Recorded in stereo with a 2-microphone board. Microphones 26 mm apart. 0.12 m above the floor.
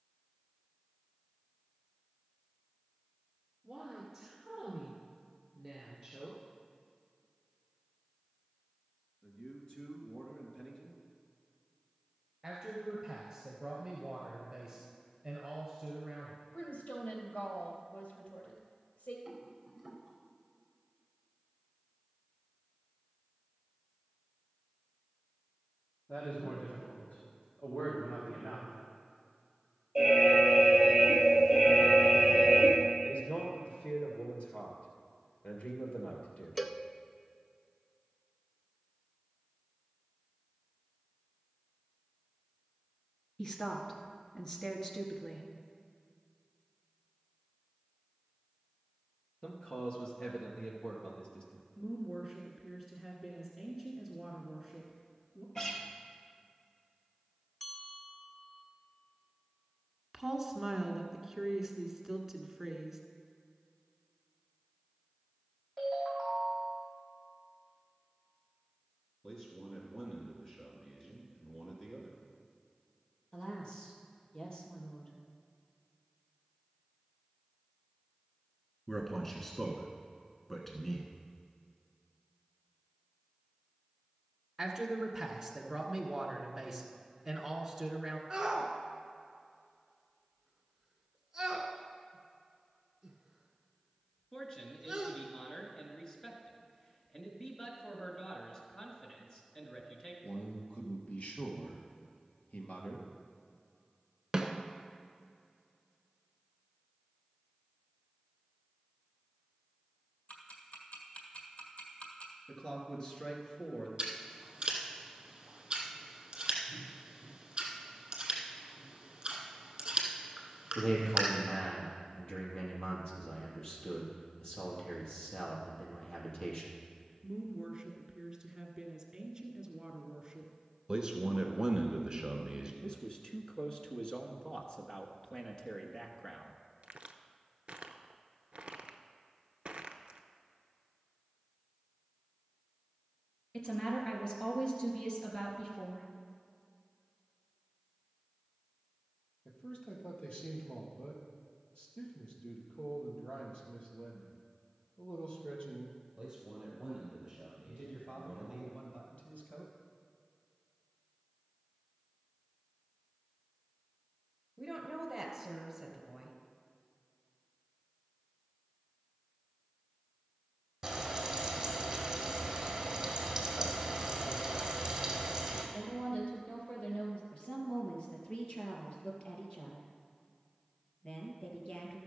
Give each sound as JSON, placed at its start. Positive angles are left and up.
{"t": 3.6, "sound": "a woman speaking", "side_deg": -5, "distance_m": 1.9}
{"t": 9.2, "sound": "a man speaking", "side_deg": 35, "distance_m": 2.0}
{"t": 12.4, "sound": "a man speaking", "side_deg": -15, "distance_m": 1.8}
{"t": 16.5, "sound": "a woman speaking", "side_deg": 60, "distance_m": 2.5}
{"t": 19.2, "sound": "a rattle", "side_deg": -5, "distance_m": 3.0}
{"t": 26.1, "sound": "a woman speaking", "side_deg": 65, "distance_m": 4.5}
{"t": 29.9, "sound": "an alarm", "side_deg": -15, "distance_m": 3.5}
{"t": 33.0, "sound": "a man speaking", "side_deg": 55, "distance_m": 2.0}
{"t": 36.6, "sound": "a cowbell", "side_deg": 5, "distance_m": 0.5}
{"t": 43.4, "sound": "a woman speaking", "side_deg": 20, "distance_m": 1.6}
{"t": 49.4, "sound": "a man speaking", "side_deg": 35, "distance_m": 2.5}
{"t": 51.8, "sound": "a woman speaking", "side_deg": 10, "distance_m": 1.5}
{"t": 55.5, "sound": "a guitar", "side_deg": 20, "distance_m": 1.6}
{"t": 57.6, "sound": "a bell", "side_deg": 5, "distance_m": 1.6}
{"t": 60.1, "sound": "a woman speaking", "side_deg": -10, "distance_m": 1.2}
{"t": 65.8, "sound": "a ringtone", "side_deg": 20, "distance_m": 4.0}
{"t": 69.2, "sound": "a man speaking", "side_deg": 20, "distance_m": 1.9}
{"t": 73.3, "sound": "a woman speaking", "side_deg": 35, "distance_m": 2.5}
{"t": 78.9, "sound": "a man speaking", "side_deg": 10, "distance_m": 1.1}
{"t": 84.6, "sound": "a man speaking", "side_deg": -5, "distance_m": 1.6}
{"t": 88.3, "sound": "a shout", "side_deg": -20, "distance_m": 1.1}
{"t": 94.3, "sound": "a man speaking", "side_deg": 25, "distance_m": 1.9}
{"t": 100.2, "sound": "a man speaking", "side_deg": 60, "distance_m": 2.0}
{"t": 104.3, "sound": "a snare drum", "side_deg": -20, "distance_m": 1.2}
{"t": 110.3, "sound": "ticking", "side_deg": 55, "distance_m": 1.6}
{"t": 112.5, "sound": "a man speaking", "side_deg": 30, "distance_m": 2.5}
{"t": 114.0, "sound": "scissors", "side_deg": -30, "distance_m": 1.7}
{"t": 120.8, "sound": "a man speaking", "side_deg": 30, "distance_m": 3.0}
{"t": 127.2, "sound": "a woman speaking", "side_deg": -25, "distance_m": 1.4}
{"t": 130.9, "sound": "a man speaking", "side_deg": -25, "distance_m": 1.1}
{"t": 132.8, "sound": "a man speaking", "side_deg": 25, "distance_m": 1.5}
{"t": 136.8, "sound": "a crack", "side_deg": -50, "distance_m": 0.6}
{"t": 143.5, "sound": "a woman speaking", "side_deg": 35, "distance_m": 2.5}
{"t": 149.4, "sound": "a man speaking", "side_deg": 40, "distance_m": 2.5}
{"t": 156.2, "sound": "a man speaking", "side_deg": -5, "distance_m": 2.5}
{"t": 157.6, "sound": "a man speaking", "side_deg": 60, "distance_m": 2.5}
{"t": 164.6, "sound": "a woman speaking", "side_deg": -10, "distance_m": 2.5}
{"t": 170.8, "sound": "frying", "side_deg": -15, "distance_m": 1.8}
{"t": 175.7, "sound": "a woman speaking", "side_deg": 60, "distance_m": 3.0}
{"t": 177.3, "sound": "a woman speaking", "side_deg": 45, "distance_m": 2.5}